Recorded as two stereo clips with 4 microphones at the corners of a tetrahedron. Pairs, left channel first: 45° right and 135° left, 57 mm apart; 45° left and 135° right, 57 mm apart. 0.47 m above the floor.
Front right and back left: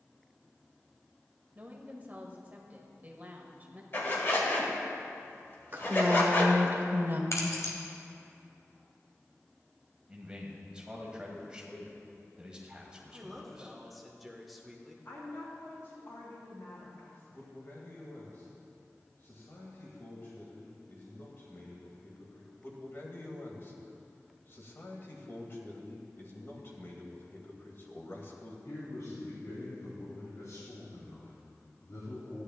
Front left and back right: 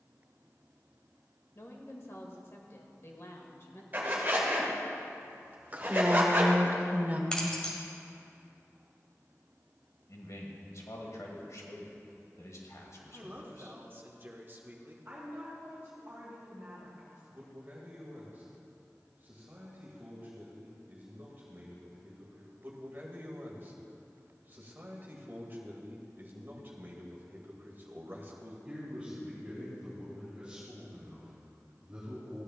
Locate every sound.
1.6 s a woman speaking: 80° left, 1.6 m
3.9 s a zipper: 85° right, 1.8 m
5.7 s a woman speaking: 175° left, 1.1 m
7.3 s keys jangling: 30° right, 1.8 m
10.1 s a man speaking: 60° left, 1.9 m
13.1 s a man speaking: 140° right, 1.2 m
15.1 s a woman speaking: 70° right, 3 m
17.3 s a man speaking: 85° right, 2.0 m
22.6 s a man speaking: 85° right, 1.8 m
28.6 s a man speaking: 65° right, 3.5 m